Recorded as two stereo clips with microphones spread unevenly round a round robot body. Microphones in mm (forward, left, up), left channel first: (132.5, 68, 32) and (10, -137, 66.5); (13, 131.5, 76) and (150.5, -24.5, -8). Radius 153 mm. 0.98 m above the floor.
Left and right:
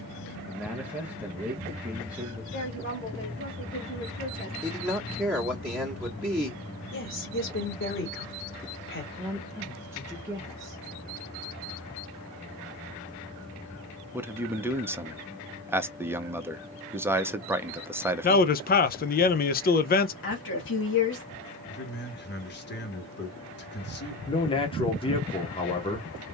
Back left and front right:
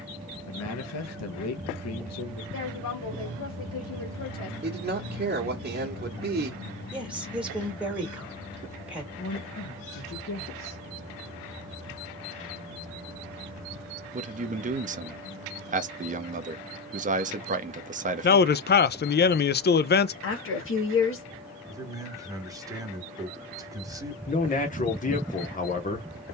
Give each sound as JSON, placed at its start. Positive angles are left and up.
{"t": 0.5, "sound": "a man speaking", "azimuth_deg": 150, "distance_m": 0.8}
{"t": 2.5, "sound": "a woman speaking", "azimuth_deg": 120, "distance_m": 1.7}
{"t": 4.6, "sound": "a man speaking", "azimuth_deg": -35, "distance_m": 1.4}
{"t": 6.9, "sound": "a woman speaking", "azimuth_deg": 30, "distance_m": 1.9}
{"t": 9.1, "sound": "a woman speaking", "azimuth_deg": 155, "distance_m": 1.0}
{"t": 14.1, "sound": "a man speaking", "azimuth_deg": -35, "distance_m": 0.9}
{"t": 18.2, "sound": "a man speaking", "azimuth_deg": 75, "distance_m": 0.5}
{"t": 20.2, "sound": "a woman speaking", "azimuth_deg": 100, "distance_m": 1.6}
{"t": 21.7, "sound": "a man speaking", "azimuth_deg": 20, "distance_m": 1.9}
{"t": 24.3, "sound": "a man speaking", "azimuth_deg": 70, "distance_m": 0.9}